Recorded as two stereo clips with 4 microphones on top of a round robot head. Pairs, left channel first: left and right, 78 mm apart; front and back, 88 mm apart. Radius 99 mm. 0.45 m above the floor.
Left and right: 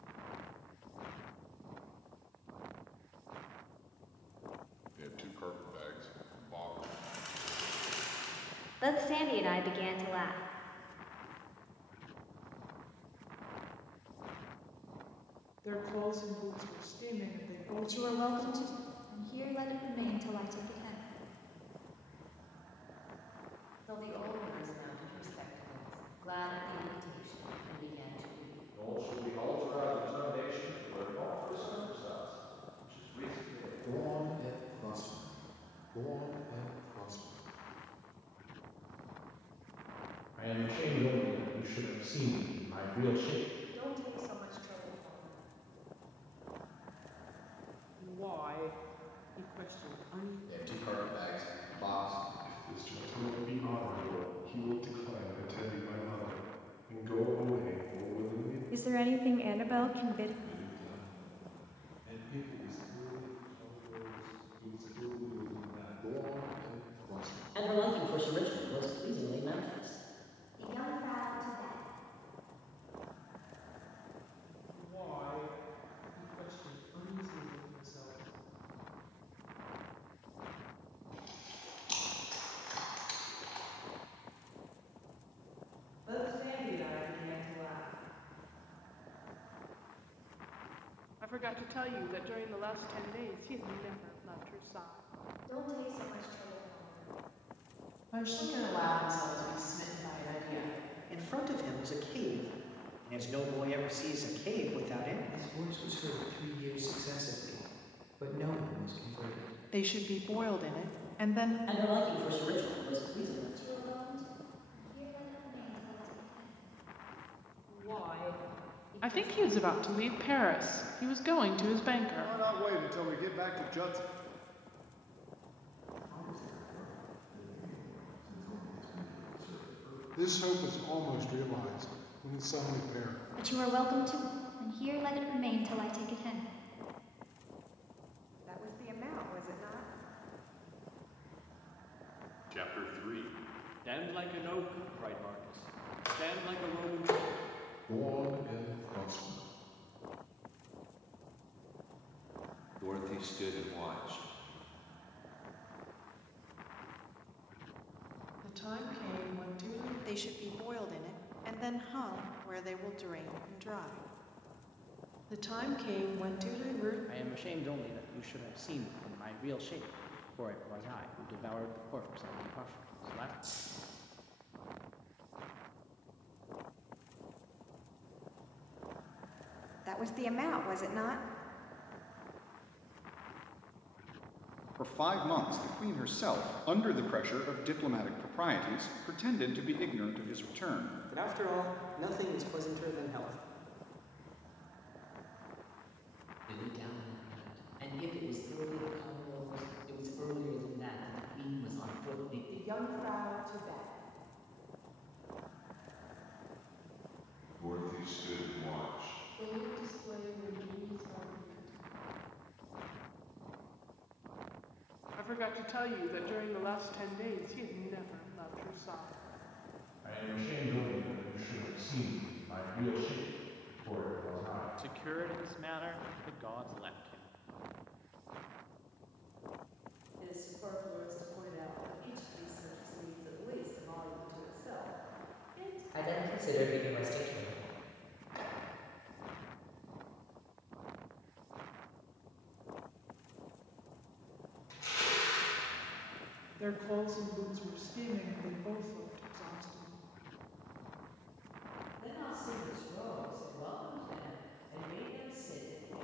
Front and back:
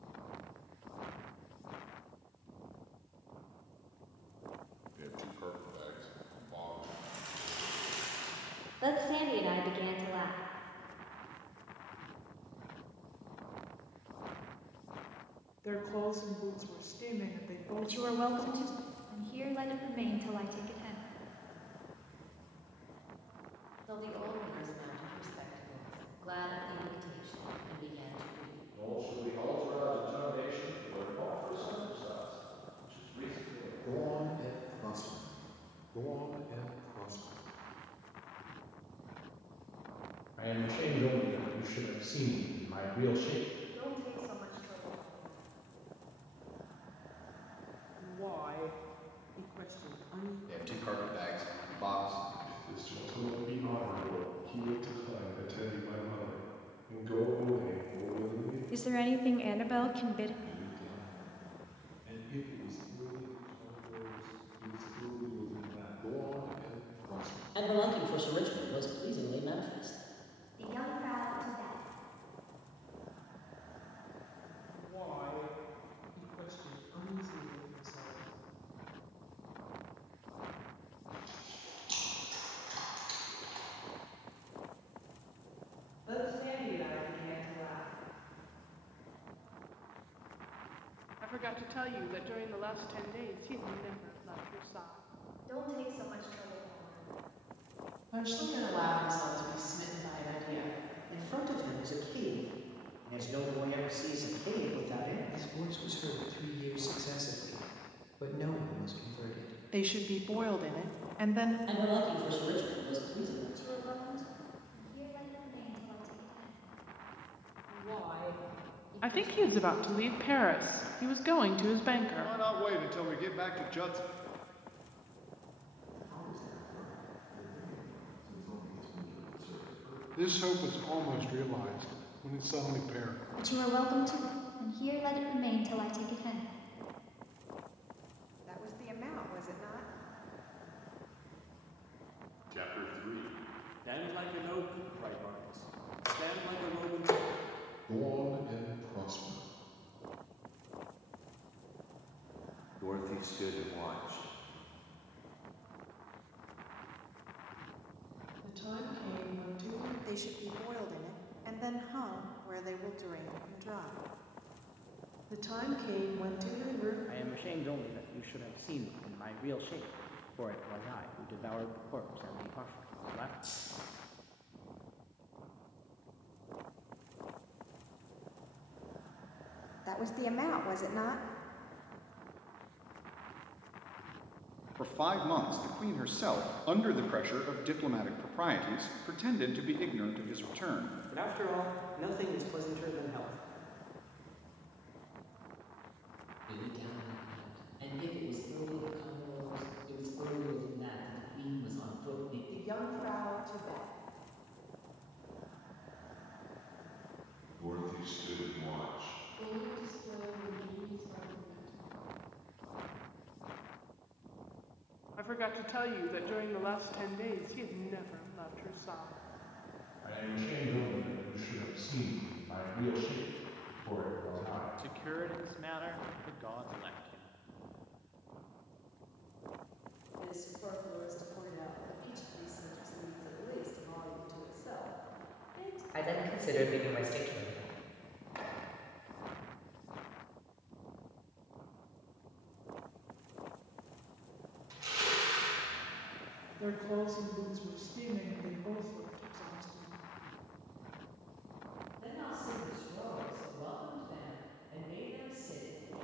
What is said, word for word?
They have two carpet bags, bottom. Both Sandy and I began to laugh. Their clothes and boots were steaming, and they both... But you are welcome to, and here let it remain till I take it home. So the old nurse mounted her spectacles, glad of the invitation, and began to read. All shall behold our determination to learn more for a circumstance, which has recently occurred. Go on and prosper. Go on and prosper. I am Changeling, who should have seen me in my real shape. Don't take so much trouble, Holland. Why? He questioned un... They have two carpet bags, a box. If this gentleman be honorable, he will decline attending my mother, and go away more willingly. Is there anything Annabelle can bid? Anything. And if it is early at Commodores, it is earlier than that. Go on and prosper. And her liking for Sir Richmond was pleasingly manifest. The Jungfrau to bed. Why? He questioned uneasily with himself. Both Sandy and I began to laugh. I forgot to tell you that during the last ten days, he has never left her side. Don't take so much trouble, Holland. Punchlingan allowed himself to be smitten by an idea. In front of him was a cave. And as no boy ever sees a cave without end. His voice was heard three years successively, but no one was converted. They should be boiled in it, and then... And her liking for Sir Richmond was pleasingly... But you are welcome to, and here let it remain till I take it home. Why? I think he was about to leave Paris. He was going to his banker. Why not wait until we get back to Judson? Your father's there at work, and a very important, since only his window will serve his purpose. This hope was almost realized when it suddenly paired. But you are welcome to, and here let it remain till I take it home. That was the amount, was it not? Chapter three. Stand like an oak, cried Marcus. Stand like a Roman soldier. Go on and prosper. Dorothy stood and watched. The time came when duly they should be boiled in it, and then hung where they will drink and dry. The time came when duly root... I am ashamed only that you should have seen me in my real shape, for it was I who devoured the corpse and the mushrooms left. That was the amount, was it not? For five months, the Queen herself, under the pressure of diplomatic proprieties, pretended to be ignorant of his return. But after all, nothing is pleasanter than health. They went down that night, and if it was early at the Commodore's, it was earlier than that that the Queen was on foot. The Jungfrau to bed. Dorothy stood and watched. Gold displayed where dewy starlight met. I forgot to tell you that during the last ten days, he has never left her side. I am ashamed only that you should have seen me in my real shape, for it was I. Secure in this matter, the gods left him. It is superfluous to point out that each of these subjects needs at least a volume to itself. It... I then considered leaving my stationery. Their clothes and boots were steaming, and they both looked exhausted. Then Alcindous rose, welcomed them, and made them sit at the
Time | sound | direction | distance
5.0 | a man speaking | 135° left | 0.9 m
6.8 | a bird | 175° left | 3.5 m
8.8 | a woman speaking | 165° left | 1.3 m
15.6 | a woman speaking | 50° left | 1.3 m
17.8 | a woman speaking | 110° left | 1.5 m
23.9 | a woman speaking | 140° left | 2.5 m
28.7 | a man speaking | 150° left | 4.5 m
33.9 | a man speaking | 45° left | 2 m
35.9 | a man speaking | 50° left | 1.9 m
40.4 | a man speaking | 30° left | 1.8 m
43.8 | a woman speaking | 115° right | 1.6 m
48.0 | a woman speaking | 135° right | 1.2 m
50.5 | a man speaking | 95° left | 2 m
52.4 | a man speaking | 155° left | 4 m
58.7 | a woman speaking | 75° right | 0.7 m
60.4 | a man speaking | 135° left | 3 m
66.0 | a man speaking | 90° right | 1.3 m
67.5 | a man speaking | 20° left | 1.8 m
70.6 | a woman speaking | 115° left | 3.5 m
74.7 | a woman speaking | 40° left | 2.0 m
81.1 | chewing | 165° left | 3 m
86.1 | a woman speaking | 40° right | 3.5 m
91.2 | a woman speaking | 125° right | 0.8 m
95.5 | a woman speaking | 110° left | 3.5 m
98.1 | a woman speaking | 145° left | 3 m
101.1 | a man speaking | 175° right | 2.0 m
105.3 | a man speaking | 30° right | 2.0 m
109.7 | a woman speaking | 130° left | 0.9 m
111.7 | a man speaking | 155° left | 3 m
113.5 | a woman speaking | 45° left | 2.5 m
117.7 | a woman speaking | 150° left | 1.8 m
119.0 | a woman speaking | 40° left | 0.7 m
122.2 | a man speaking | 75° right | 0.9 m
125.9 | a man speaking | 130° left | 4 m
130.2 | a man speaking | 110° left | 1.3 m
133.4 | a woman speaking | 15° right | 1.3 m
138.5 | a woman speaking | 100° right | 1.2 m
142.5 | a man speaking | 170° right | 1.9 m
143.8 | a man speaking | 155° right | 1.2 m
146.1 | a microwave | 45° left | 0.9 m
147.9 | a man speaking | 150° left | 2.5 m
152.8 | a man speaking | 10° left | 1.0 m
158.4 | a woman speaking | 175° right | 2.5 m
160.1 | a woman speaking | 175° left | 1.0 m
165.3 | a woman speaking | 175° right | 1.4 m
167.1 | a man speaking | 15° left | 0.7 m
173.4 | keys jangling | 45° right | 2.5 m
179.9 | a woman speaking | 5° right | 0.9 m
184.8 | a man speaking | 130° left | 0.9 m
191.1 | a man speaking | 120° right | 1.3 m
196.5 | a man speaking | 165° left | 3 m
202.5 | a woman speaking | 35° right | 2.0 m
207.6 | a man speaking | 145° left | 2.5 m
209.4 | a woman speaking | 170° left | 3.5 m
215.2 | a woman speaking | 50° left | 0.9 m
220.0 | a man speaking | 30° left | 3 m
224.8 | a man speaking | 140° right | 0.7 m
230.2 | a woman speaking | 35° right | 1.9 m
235.9 | a man speaking | 75° left | 2.5 m
238.3 | chopping | 115° left | 3.5 m
244.7 | crushing | 135° left | 3 m
246.6 | a woman speaking | 150° right | 1.5 m
252.0 | a woman speaking | 140° left | 3 m